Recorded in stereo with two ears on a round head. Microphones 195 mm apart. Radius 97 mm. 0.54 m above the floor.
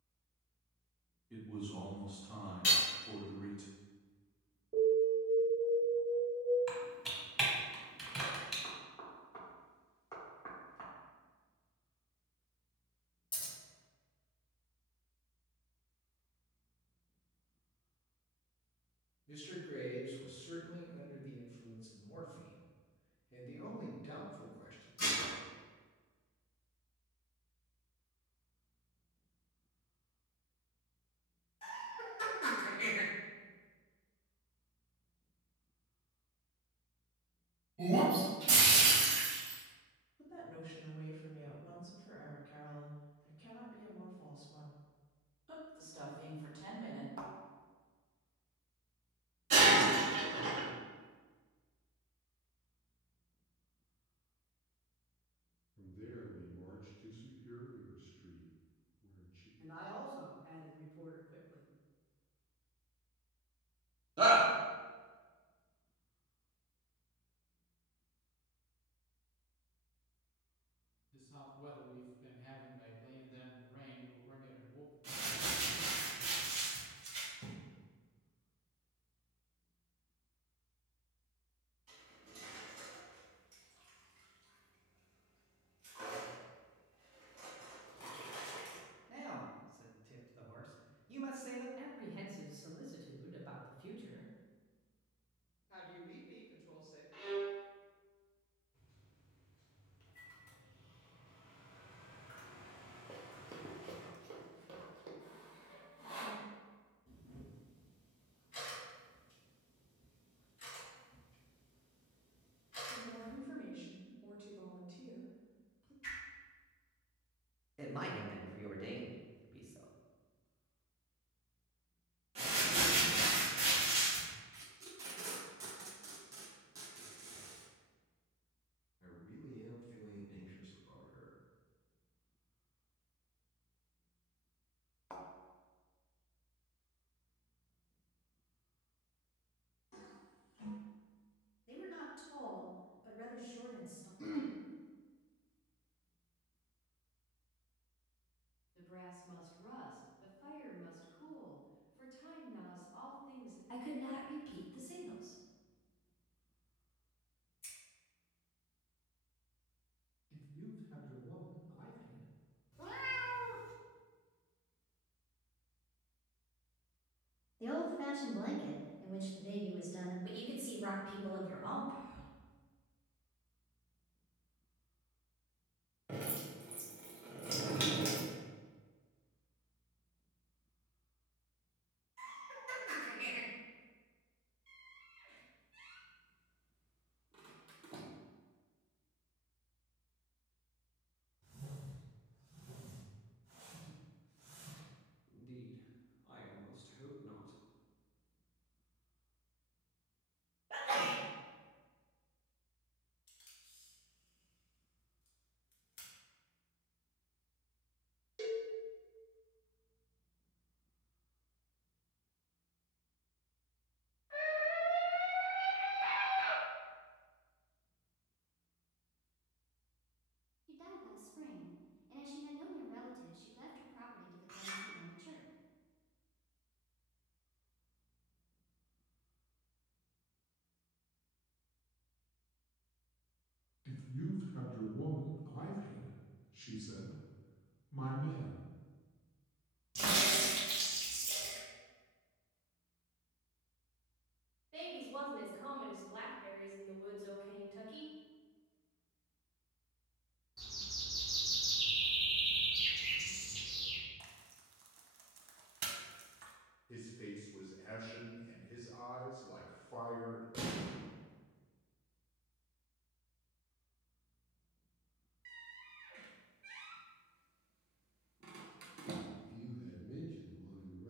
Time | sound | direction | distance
1.3 | a man speaking | 5° right (ahead or behind) | 0.8 m
2.6 | hammering | 55° left (ahead or behind) | 1.6 m
4.7 | an alarm | 40° right (ahead or behind) | 1.3 m
6.7 | typing on a keyboard | centre (ahead or behind) | 0.9 m
8.6 | knocking | 15° left (ahead or behind) | 1.0 m
13.3 | scissors | 25° left (ahead or behind) | 0.8 m
19.3 | a man speaking | 30° left (ahead or behind) | 1.1 m
25.0 | dishes clattering | 50° left (ahead or behind) | 1.8 m
31.6 | laughter | 25° left (ahead or behind) | 0.7 m
37.8 | breaking glass | 35° right (ahead or behind) | 1.4 m
40.2 | a woman speaking | 15° left (ahead or behind) | 1.0 m
45.5 | a woman speaking | 25° right (ahead or behind) | 1.3 m
47.2 | a thud | 40° right (ahead or behind) | 0.8 m
49.5 | breaking glass | 35° right (ahead or behind) | 0.8 m
55.8 | a man speaking | 45° left (ahead or behind) | 1.8 m
59.6 | a man speaking | 15° right (ahead or behind) | 1.6 m
64.2 | a shout | 20° right (ahead or behind) | 0.7 m
71.1 | a man speaking | 45° left (ahead or behind) | 1.9 m
75.0 | crumpling | 30° right (ahead or behind) | 1.0 m
81.9 | cutlery clinking | 35° right (ahead or behind) | 1.2 m
87.6 | a drawer | 20° left (ahead or behind) | 0.9 m
89.1 | a man speaking | 30° right (ahead or behind) | 0.7 m
91.8 | a man speaking | 20° right (ahead or behind) | 0.7 m
95.7 | a woman speaking | 45° left (ahead or behind) | 1.7 m
97.1 | a violin | centre (ahead or behind) | 0.9 m
98.7 | a microwave | 40° left (ahead or behind) | 0.8 m
103.1 | running footsteps | 5° left (ahead or behind) | 0.7 m
105.2 | sawing | 50° left (ahead or behind) | 1.8 m
107.1 | a camera shutter | 40° left (ahead or behind) | 1.4 m
112.9 | a woman speaking | 5° right (ahead or behind) | 1.2 m
116.0 | a whoosh | 40° left (ahead or behind) | 1.8 m
117.8 | a man speaking | centre (ahead or behind) | 0.7 m
122.3 | crumpling | 30° right (ahead or behind) | 1.2 m
124.5 | tape being pulled | 15° right (ahead or behind) | 0.5 m
129.0 | a man speaking | 45° left (ahead or behind) | 1.6 m
135.1 | a thud | 5° left (ahead or behind) | 0.6 m
139.9 | a toilet flushing | 35° left (ahead or behind) | 1.5 m
141.7 | a woman speaking | 45° left (ahead or behind) | 1.2 m
144.2 | throat clearing | 15° left (ahead or behind) | 0.6 m
148.8 | a woman speaking | 50° left (ahead or behind) | 1.8 m
153.7 | a woman speaking | 40° left (ahead or behind) | 1.7 m
157.6 | scissors | 30° left (ahead or behind) | 1.2 m
160.3 | a man speaking | 30° left (ahead or behind) | 1.4 m
162.7 | a cat meowing | 15° left (ahead or behind) | 1.0 m
167.6 | a woman speaking | 10° left (ahead or behind) | 0.9 m
170.2 | a woman speaking | 15° right (ahead or behind) | 1.3 m
171.9 | whispering | 45° right (ahead or behind) | 1.1 m
176.1 | dripping | 10° right (ahead or behind) | 0.8 m
182.2 | laughter | 30° right (ahead or behind) | 1.2 m
184.7 | a squeak | 25° right (ahead or behind) | 1.0 m
191.4 | a whoosh | 45° right (ahead or behind) | 1.4 m
195.3 | a man speaking | 30° left (ahead or behind) | 1.0 m
200.7 | a sneeze | 30° right (ahead or behind) | 0.9 m
203.3 | tape being pulled | 45° left (ahead or behind) | 1.2 m
208.4 | a cowbell | 15° right (ahead or behind) | 0.8 m
214.3 | a scream | 20° left (ahead or behind) | 0.8 m
220.7 | a woman speaking | 15° right (ahead or behind) | 0.7 m
224.5 | a clink | 60° right (ahead or behind) | 1.1 m
233.8 | a man speaking | 55° left (ahead or behind) | 1.2 m
239.9 | a crack | 25° right (ahead or behind) | 0.9 m
244.7 | a woman speaking | 35° right (ahead or behind) | 1.9 m
250.6 | a bird | centre (ahead or behind) | 0.9 m
254.2 | frying | 45° right (ahead or behind) | 0.6 m
256.9 | a man speaking | 10° left (ahead or behind) | 1.1 m
260.5 | an explosion | 20° right (ahead or behind) | 0.7 m
265.4 | a squeak | 50° right (ahead or behind) | 0.7 m
269.3 | a man speaking | 15° left (ahead or behind) | 0.8 m